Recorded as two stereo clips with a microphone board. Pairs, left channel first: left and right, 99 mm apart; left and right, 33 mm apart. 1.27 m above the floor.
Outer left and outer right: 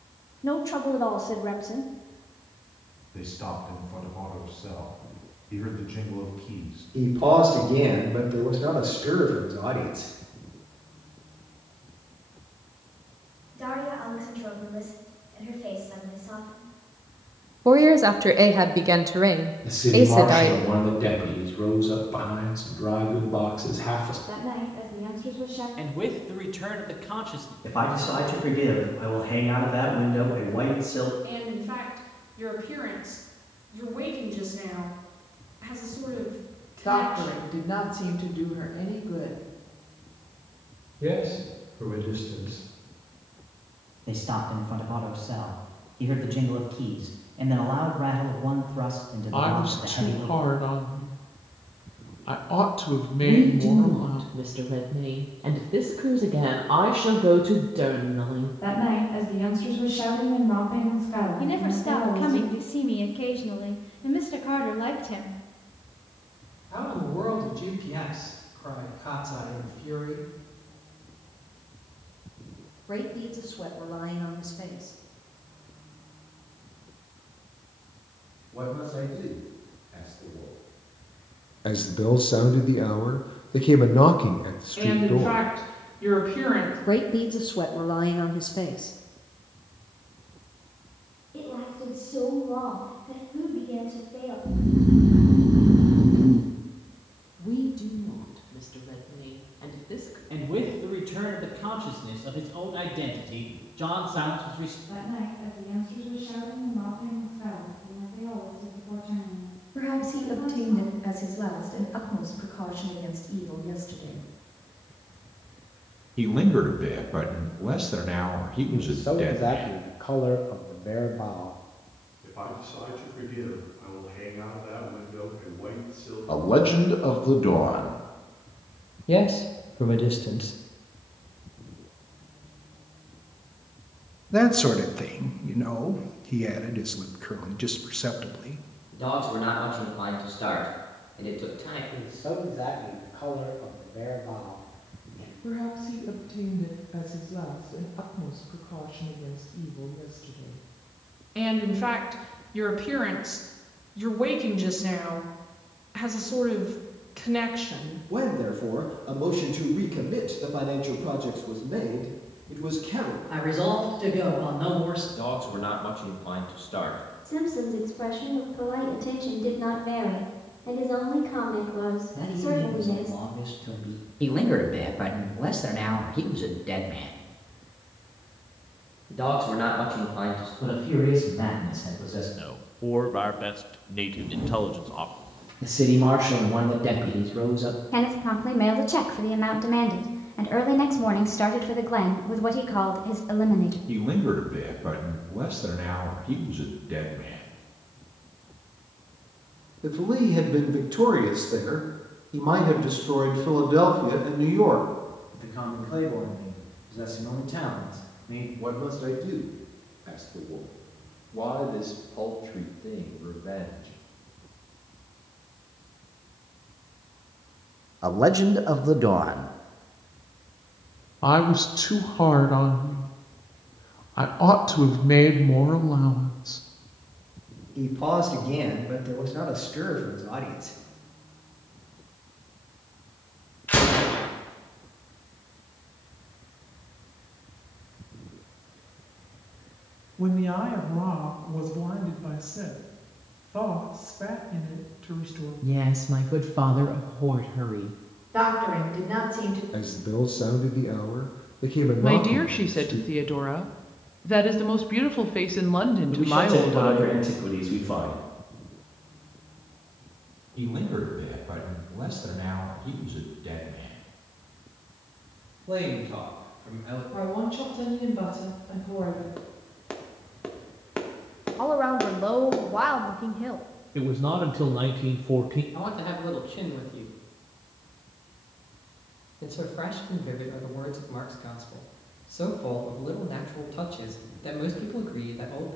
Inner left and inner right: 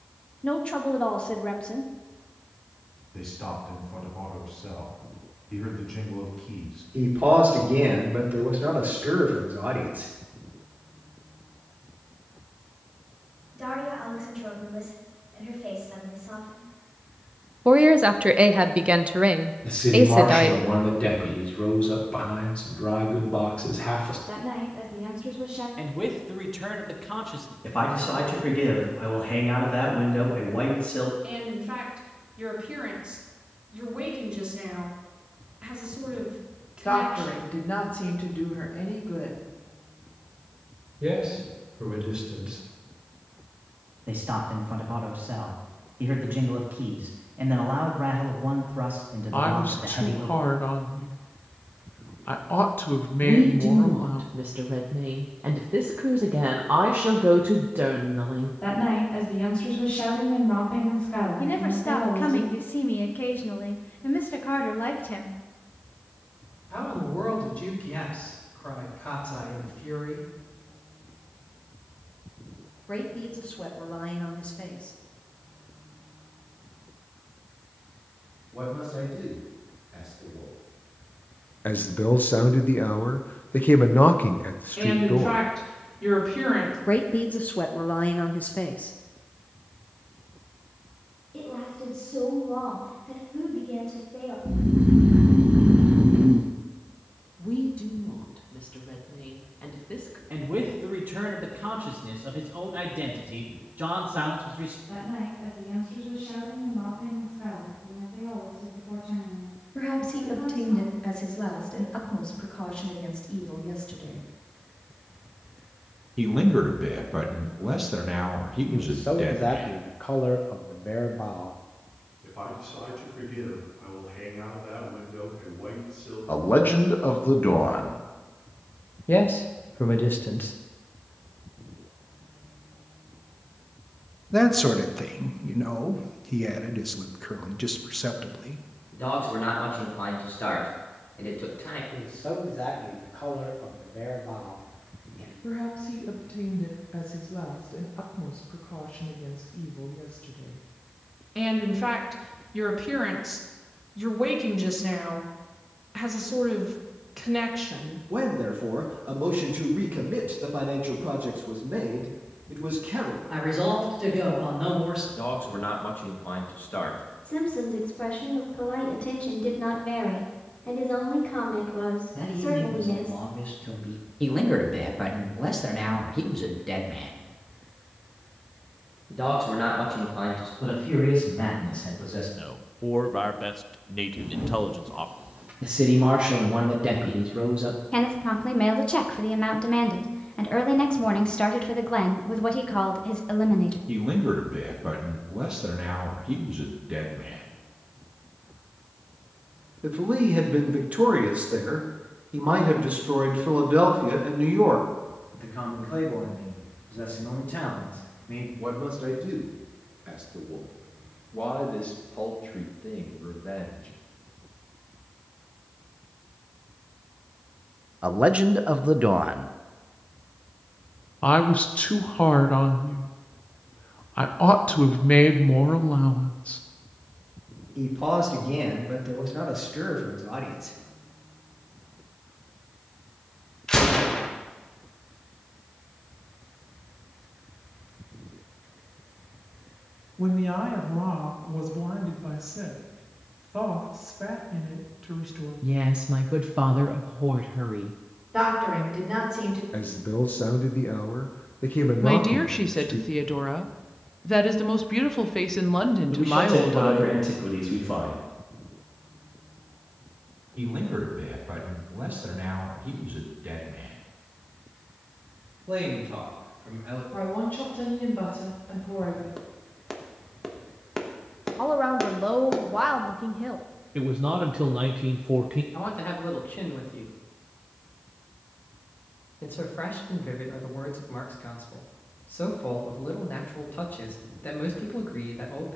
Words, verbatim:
No trouble at all, said Remsen. They stopped in front of Otto's cell. He heard the jingle of keys. He paused again, but there was not a stir from his audience. Darya Alexandrovna listened, and her face suddenly softened. Four years after A had begun to reign, the city Asa marshal and one of the deputies rose up behind some dry goods boxes half a... That night, as the youngsters were shut... And with the return of the consciousness... If I decide to forgive, I will hang out of that window a white silk... And in fact, your appearance, your waiting just now, has a sort of... Doctoring did not seem to do her any good. Yes, from a distance. They stopped in front of Otto's cell. He heard the jingle of keys, and then a loud rattle of one thrust into the I was too hard on him. I ought to have made we more. We do not, Mister Redmayne, and if this occurs again, I shall go to Durnmelling. That night, as the youngsters were shouting and romping and scowling, he never stopped coming to see me occasionally, and Mister Carter liked him. How in the world did you guess? Cried Kotzai in fury. Great beads of sweat were lying on his face. What must I do? Asked the wolf. As the bell sounded the hour, there came a knocking at the street door. And in door. fact, your appearance... Great beads of sweat were lying on his face. It lasted so long that food began to fail. We do not, Mister Redmayne, and if this... And with the return of the consciousness of his own identity, John Silence was restored. That night, as the youngsters were shouting and mopping and scowling, as they always did before turning. Perhaps he obtained it as his last and utmost precaution against evil yesterday. He lingered a bit, but in less than an hour, he was as so dead. So exactly the color of the bare bough. If I decide to forgive, I will hang out of that window a white silk. A Legend of the Dawn. Yes, from a distance. That sort of thing, you know, he added, his lip curling just perceptibly. The dogs were not much inclined to start, and it took time. It was so exactly the color of the bare bough. Perhaps he obtained it as his last and utmost precaution against evil yesterday. And in fact, your appearance, your waking just now, has a sort of connection. When, therefore, a motion to recommit the financial projects was made, it was carried. I resolved to go on no more. The dogs were not much inclined to start. Simpson's expression of polite attention did not vary, and his only comment was, that evening was the longest to be. He lingered a bit, but in less than an hour, he was a dead man. The dogs were not much inclined to... But a furious madness had possessed no, four of our best native intelligence officers. The city marshal and one of the deputies rose up. Kenneth promptly mailed a check for the amount demanded, and early next morning started for the Glen with what he called his eliminator. He lingered a bit, but in less than an hour, he was a dead man. If Lee had been victorious there, he might have destroyed Philadelphia and New York. But the common Claiborne name, possessing only talents, mean, what must I do? Asked the wolf. Why this paltry thing, revenge? A Legend of the Dawn. I was too hard on you. I ought to have made more allowance. He paused again, but there was not a stir from his audience. When the eye of Ra was blinded by Seth, Thoth spat in it to restore. Yes, my good father abhorred hurry. Doctoring did not seem to... As the bell sounded the hour, there came a... My dear, she said to Theodora, that is the most beautiful face in London to my old eye. Whatever antiquities we find. He lingered a bit, but in less than an hour, he was a dead man. Plain talk from Elk. Fry one chopped onion in butter and pour over it. All around were low, wild-looking hills. It was not until nineteen fourteen... I want to have a little chin with you. And so fresh and vivid are the words of Mark's gospel, so full of little natural touches that most people agree that old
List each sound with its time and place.
0.4 s a woman speaking: 35° left (ahead or behind), 1.4 m
3.1 s a man speaking: 10° left (ahead or behind), 3.5 m
6.9 s a man speaking: 65° right (ahead or behind), 2.5 m
13.5 s a woman speaking: 10° right (ahead or behind), 5 m
17.6 s a woman speaking: 35° right (ahead or behind), 0.6 m
19.6 s a man speaking: 35° left (ahead or behind), 4 m
24.3 s a woman speaking: 40° right (ahead or behind), 3 m
25.8 s a man speaking: centre (ahead or behind), 1.6 m
27.6 s a man speaking: 40° left (ahead or behind), 2.5 m
31.2 s a woman speaking: 35° right (ahead or behind), 3 m
36.9 s a woman speaking: 55° left (ahead or behind), 2 m
41.0 s a man speaking: 20° right (ahead or behind), 5.5 m
44.1 s a man speaking: 75° right (ahead or behind), 2.5 m
49.3 s a woman speaking: 75° left (ahead or behind), 1.1 m
53.2 s a woman speaking: 80° right, 0.9 m
58.6 s a woman speaking: 35° left (ahead or behind), 3.5 m
61.4 s a woman speaking: 75° left (ahead or behind), 1.3 m
66.7 s a woman speaking: 45° left (ahead or behind), 4.5 m
72.9 s a woman speaking: 40° left (ahead or behind), 2 m
78.5 s a man speaking: 20° right (ahead or behind), 5.5 m
81.7 s a man speaking: 60° left (ahead or behind), 0.7 m
84.8 s a woman speaking: 15° left (ahead or behind), 4 m
86.9 s a woman speaking: 50° left (ahead or behind), 0.7 m
91.3 s a woman speaking: 20° left (ahead or behind), 3.5 m
94.5 s snoring: 40° right (ahead or behind), 0.7 m
97.4 s a woman speaking: 45° left (ahead or behind), 2 m
100.3 s a man speaking: 75° right (ahead or behind), 2 m
104.9 s a woman speaking: 25° left (ahead or behind), 6 m
109.8 s a woman speaking: 30° left (ahead or behind), 3 m
116.2 s a man speaking: 5° right (ahead or behind), 1.0 m
118.7 s a man speaking: 40° left (ahead or behind), 0.8 m
122.2 s a man speaking: 15° left (ahead or behind), 6 m
126.3 s a man speaking: 70° left (ahead or behind), 1.3 m
129.1 s a man speaking: 85° left, 1.1 m
134.3 s a man speaking: 5° left (ahead or behind), 1.0 m
138.9 s a man speaking: 80° left, 4.5 m
141.9 s a man speaking: 35° left (ahead or behind), 3.5 m
145.4 s a woman speaking: 50° left (ahead or behind), 1.1 m
151.3 s a woman speaking: 5° right (ahead or behind), 1.7 m
158.1 s a man speaking: 70° right (ahead or behind), 2 m
163.3 s a man speaking: 10° right (ahead or behind), 4.5 m
165.2 s a man speaking: 80° left, 1.9 m
167.2 s a woman speaking: 40° left (ahead or behind), 3 m
172.1 s a man speaking: 55° left (ahead or behind), 5 m
174.2 s a man speaking: 10° left (ahead or behind), 1.6 m
179.1 s a man speaking: 10° left (ahead or behind), 1.4 m
180.6 s a man speaking: 40° left (ahead or behind), 4.5 m
182.4 s a man speaking: 10° left (ahead or behind), 0.6 m
184.2 s a camera shutter: 55° right (ahead or behind), 2.5 m
185.6 s a man speaking: 35° right (ahead or behind), 1.2 m
187.9 s a woman speaking: 30° left (ahead or behind), 1.0 m
193.9 s a man speaking: 20° right (ahead or behind), 1.3 m
199.8 s a man speaking: 50° right (ahead or behind), 1.6 m
205.3 s a man speaking: 60° left (ahead or behind), 3.5 m
208.6 s a man speaking: 45° right (ahead or behind), 2 m
211.3 s a man speaking: 45° left (ahead or behind), 2.0 m
218.0 s a man speaking: 35° right (ahead or behind), 0.6 m
221.2 s a woman speaking: 40° left (ahead or behind), 0.8 m
227.8 s a man speaking: 5° right (ahead or behind), 2.5 m
233.7 s a gunshot: 20° left (ahead or behind), 1.2 m
240.2 s a woman speaking: 10° right (ahead or behind), 2.5 m
245.6 s a woman speaking: 35° right (ahead or behind), 0.6 m
248.3 s a woman speaking: 15° right (ahead or behind), 4.5 m
249.7 s a man speaking: 60° left (ahead or behind), 0.7 m
252.0 s a woman speaking: 15° left (ahead or behind), 0.7 m
256.1 s a man speaking: 10° left (ahead or behind), 1.5 m
260.6 s a man speaking: 60° right (ahead or behind), 3 m
265.7 s a man speaking: 65° right (ahead or behind), 2 m
267.1 s a woman speaking: 70° left (ahead or behind), 1.9 m
269.4 s a clap: 10° left (ahead or behind), 1.0 m
271.6 s a woman speaking: centre (ahead or behind), 0.6 m
273.9 s a man speaking: 30° right (ahead or behind), 0.7 m
275.7 s a man speaking: 65° left (ahead or behind), 1.7 m
279.4 s a man speaking: 75° left (ahead or behind), 1.8 m